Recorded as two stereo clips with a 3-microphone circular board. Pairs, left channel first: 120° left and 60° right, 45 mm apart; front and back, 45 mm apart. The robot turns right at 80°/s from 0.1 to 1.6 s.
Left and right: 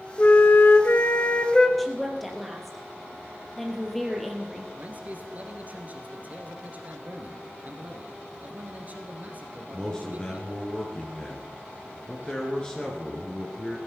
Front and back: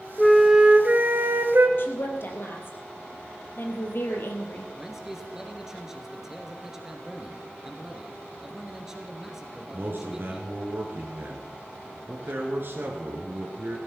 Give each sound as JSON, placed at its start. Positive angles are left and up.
{"t": 0.2, "sound": "a flute", "azimuth_deg": 80, "distance_m": 1.3}
{"t": 1.8, "sound": "a woman speaking", "azimuth_deg": 35, "distance_m": 3.0}
{"t": 4.8, "sound": "a man speaking", "azimuth_deg": -105, "distance_m": 2.5}
{"t": 9.7, "sound": "a man speaking", "azimuth_deg": 180, "distance_m": 2.5}